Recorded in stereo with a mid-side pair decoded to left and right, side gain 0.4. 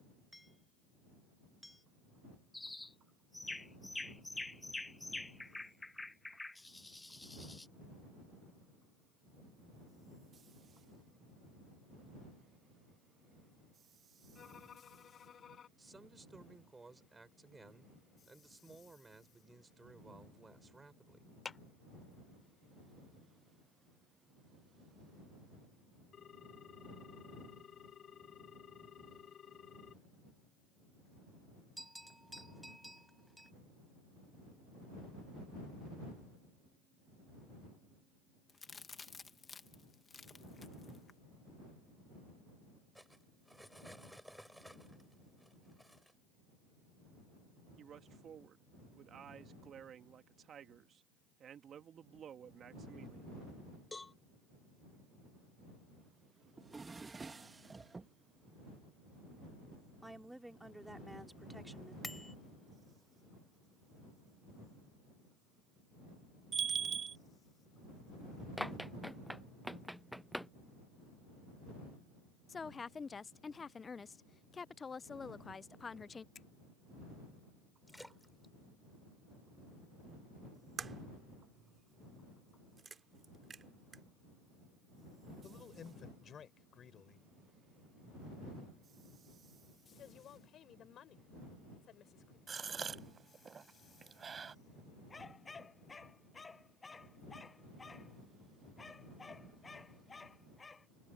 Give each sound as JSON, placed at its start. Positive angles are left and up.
{"t": 0.3, "sound": "hammering", "azimuth_deg": 10}
{"t": 2.5, "sound": "a bird", "azimuth_deg": 15}
{"t": 14.3, "sound": "a violin", "azimuth_deg": 55}
{"t": 15.8, "sound": "a man speaking", "azimuth_deg": -25}
{"t": 21.4, "sound": "a clap", "azimuth_deg": 40}
{"t": 26.1, "sound": "a ringtone", "azimuth_deg": 60}
{"t": 31.8, "sound": "a bell", "azimuth_deg": 0}
{"t": 38.5, "sound": "a crack", "azimuth_deg": 35}
{"t": 43.0, "sound": "cutlery clinking", "azimuth_deg": 0}
{"t": 47.8, "sound": "a man speaking", "azimuth_deg": -65}
{"t": 53.9, "sound": "a cowbell", "azimuth_deg": 25}
{"t": 56.6, "sound": "a drawer", "azimuth_deg": -30}
{"t": 60.0, "sound": "a woman speaking", "azimuth_deg": -10}
{"t": 62.0, "sound": "a bicycle bell", "azimuth_deg": 10}
{"t": 66.5, "sound": "a bell", "azimuth_deg": -50}
{"t": 68.6, "sound": "running footsteps", "azimuth_deg": 0}
{"t": 72.5, "sound": "a woman speaking", "azimuth_deg": 40}
{"t": 76.3, "sound": "a finger snap", "azimuth_deg": 60}
{"t": 77.9, "sound": "a splash", "azimuth_deg": 5}
{"t": 80.8, "sound": "a crack", "azimuth_deg": -40}
{"t": 85.4, "sound": "a man speaking", "azimuth_deg": 55}
{"t": 89.9, "sound": "a woman speaking", "azimuth_deg": 70}
{"t": 92.5, "sound": "a gasp", "azimuth_deg": -45}
{"t": 95.1, "sound": "a dog barking", "azimuth_deg": 30}